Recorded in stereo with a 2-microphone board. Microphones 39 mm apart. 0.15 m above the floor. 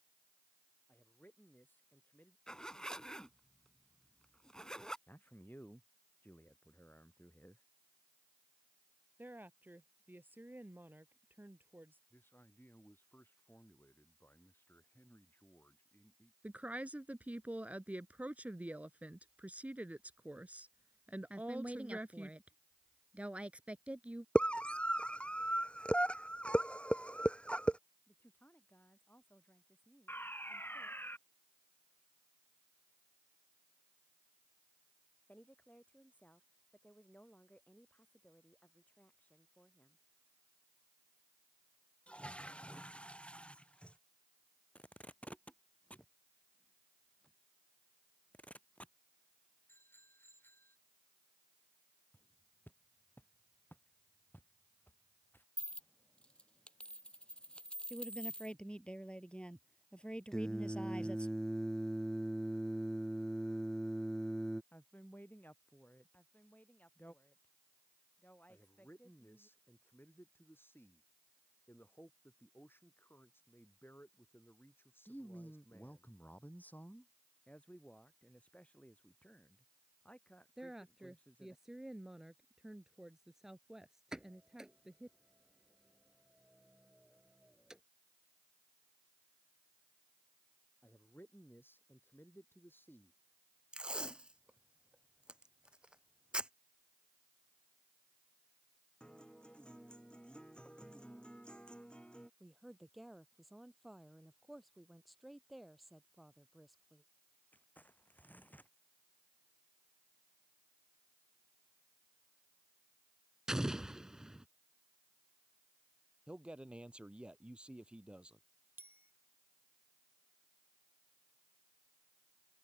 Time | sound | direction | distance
0.9 | a man speaking | 60° left (ahead or behind) | ?
2.5 | a zipper | 20° left (ahead or behind) | ?
5.1 | a man speaking | 65° left (ahead or behind) | ?
9.2 | a woman speaking | 60° right (ahead or behind) | ?
12.1 | a man speaking | 75° left (ahead or behind) | ?
16.4 | a woman speaking | 45° right (ahead or behind) | ?
21.3 | a woman speaking | 35° right (ahead or behind) | ?
24.4 | a scream | 30° left (ahead or behind) | ?
28.1 | a woman speaking | 55° left (ahead or behind) | ?
30.1 | a fire alarm | 75° left (ahead or behind) | ?
35.3 | a woman speaking | 40° left (ahead or behind) | ?
42.1 | a toilet flushing | 30° left (ahead or behind) | ?
44.8 | tape being pulled | 35° left (ahead or behind) | ?
49.7 | a bicycle bell | 80° left | ?
52.1 | footsteps | 60° left (ahead or behind) | ?
55.6 | a dropped coin | 25° left (ahead or behind) | ?
57.9 | a woman speaking | 25° left (ahead or behind) | ?
60.3 | singing | 10° left (ahead or behind) | ?
64.7 | a woman speaking | 55° left (ahead or behind) | ?
66.1 | a woman speaking | 45° left (ahead or behind) | ?
68.5 | a man speaking | 80° left | ?
75.0 | a man speaking | 50° left (ahead or behind) | ?
77.5 | a man speaking | 35° left (ahead or behind) | ?
80.6 | a woman speaking | 10° right (ahead or behind) | ?
84.1 | a pop | 20° right (ahead or behind) | ?
90.8 | a man speaking | 70° left (ahead or behind) | ?
93.7 | tape being pulled | 25° right (ahead or behind) | ?
99.0 | a guitar | 25° left (ahead or behind) | ?
102.4 | a woman speaking | 5° right (ahead or behind) | ?
107.5 | crumpling | 50° left (ahead or behind) | ?
113.5 | an explosion | 15° right (ahead or behind) | ?
116.3 | a man speaking | 30° right (ahead or behind) | ?
118.8 | a bicycle bell | 70° right (ahead or behind) | ?